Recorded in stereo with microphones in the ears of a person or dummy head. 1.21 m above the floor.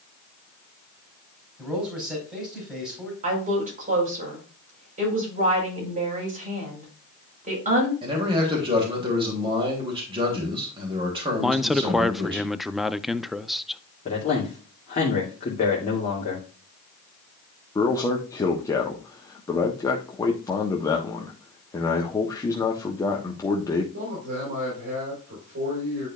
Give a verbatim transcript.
The roles were set face to face for... I looked closer. It was writing in Mary's hand. The un... In every act of judgment there is a mind which judges, and there are terms... Lines had acquired for him a dramatic interest. But at length, Heinrich could bear it no longer. Girls are killed cattle, but I've got quite fond of that one, and I hope she's not forgotten poor Dave. Some of them I've had for forty years.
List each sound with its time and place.
1.6 s a man speaking: 10° right (ahead or behind), 4.5 m
3.2 s a woman speaking: 45° right (ahead or behind), 4 m
8.0 s a man speaking: 30° right (ahead or behind), 2.5 m
11.4 s a man speaking: 5° left (ahead or behind), 0.5 m
14.1 s a man speaking: 35° left (ahead or behind), 2.5 m
17.8 s a man speaking: 10° left (ahead or behind), 1.2 m
23.9 s a man speaking: 60° right (ahead or behind), 4.5 m